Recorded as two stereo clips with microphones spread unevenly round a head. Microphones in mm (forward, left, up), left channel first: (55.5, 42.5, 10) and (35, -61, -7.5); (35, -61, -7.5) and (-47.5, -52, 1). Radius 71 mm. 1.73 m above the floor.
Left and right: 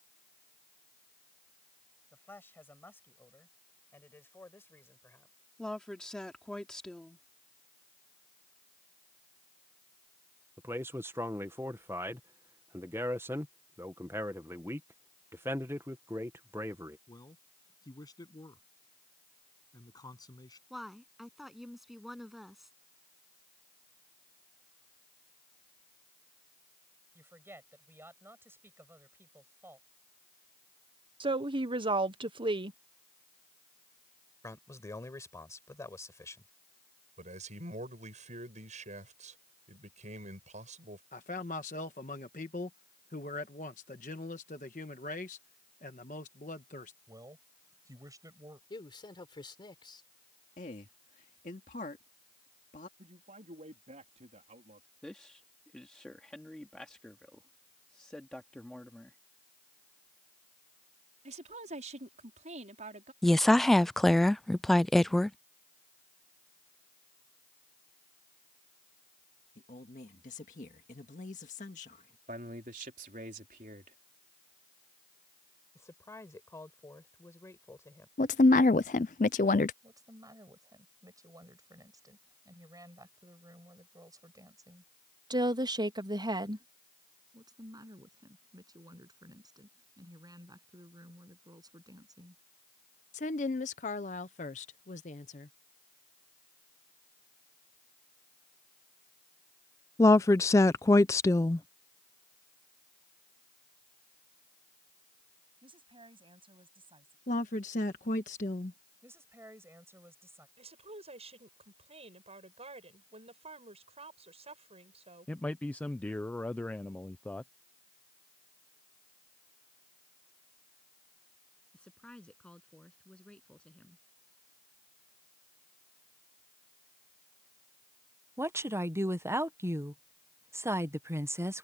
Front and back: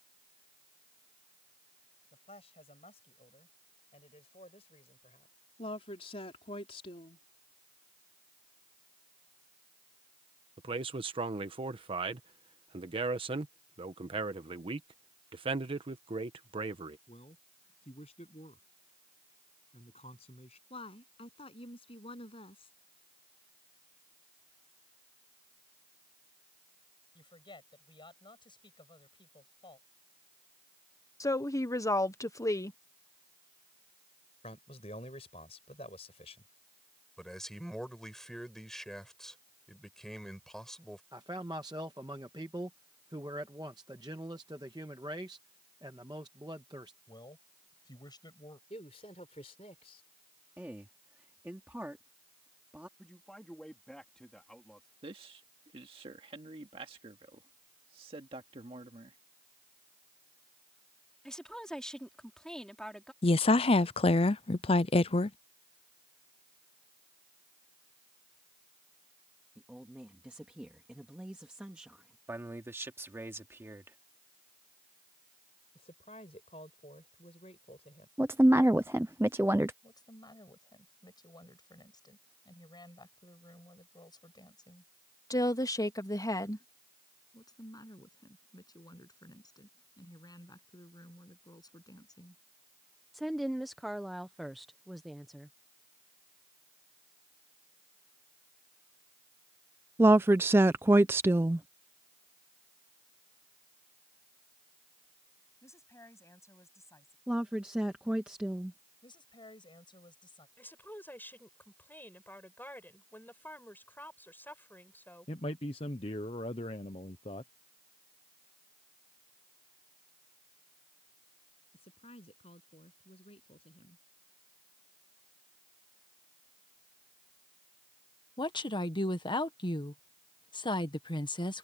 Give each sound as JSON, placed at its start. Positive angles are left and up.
{"t": 2.1, "sound": "a man speaking", "azimuth_deg": 10}
{"t": 5.6, "sound": "a woman speaking", "azimuth_deg": 0}
{"t": 10.6, "sound": "a man speaking", "azimuth_deg": -175}
{"t": 17.1, "sound": "a man speaking", "azimuth_deg": 25}
{"t": 20.7, "sound": "a woman speaking", "azimuth_deg": -10}
{"t": 27.1, "sound": "a woman speaking", "azimuth_deg": -30}
{"t": 31.2, "sound": "a woman speaking", "azimuth_deg": -60}
{"t": 34.4, "sound": "a man speaking", "azimuth_deg": 20}
{"t": 37.2, "sound": "a man speaking", "azimuth_deg": -90}
{"t": 41.1, "sound": "a man speaking", "azimuth_deg": 110}
{"t": 47.1, "sound": "a man speaking", "azimuth_deg": -45}
{"t": 48.7, "sound": "a man speaking", "azimuth_deg": 35}
{"t": 50.6, "sound": "a man speaking", "azimuth_deg": 95}
{"t": 53.0, "sound": "a man speaking", "azimuth_deg": -90}
{"t": 55.0, "sound": "a man speaking", "azimuth_deg": 160}
{"t": 61.2, "sound": "a woman speaking", "azimuth_deg": -90}
{"t": 63.2, "sound": "a woman speaking", "azimuth_deg": -10}
{"t": 69.5, "sound": "a woman speaking", "azimuth_deg": 90}
{"t": 72.3, "sound": "a man speaking", "azimuth_deg": -130}
{"t": 75.8, "sound": "a woman speaking", "azimuth_deg": 20}
{"t": 78.2, "sound": "a woman speaking", "azimuth_deg": 100}
{"t": 79.8, "sound": "a woman speaking", "azimuth_deg": -45}
{"t": 85.3, "sound": "a woman speaking", "azimuth_deg": -50}
{"t": 87.3, "sound": "a woman speaking", "azimuth_deg": -45}
{"t": 93.1, "sound": "a woman speaking", "azimuth_deg": 85}
{"t": 100.0, "sound": "a woman speaking", "azimuth_deg": 120}
{"t": 105.6, "sound": "a woman speaking", "azimuth_deg": -60}
{"t": 107.3, "sound": "a woman speaking", "azimuth_deg": 90}
{"t": 109.0, "sound": "a woman speaking", "azimuth_deg": -35}
{"t": 110.6, "sound": "a woman speaking", "azimuth_deg": -75}
{"t": 115.3, "sound": "a man speaking", "azimuth_deg": 5}
{"t": 121.7, "sound": "a woman speaking", "azimuth_deg": 0}
{"t": 128.4, "sound": "a woman speaking", "azimuth_deg": -35}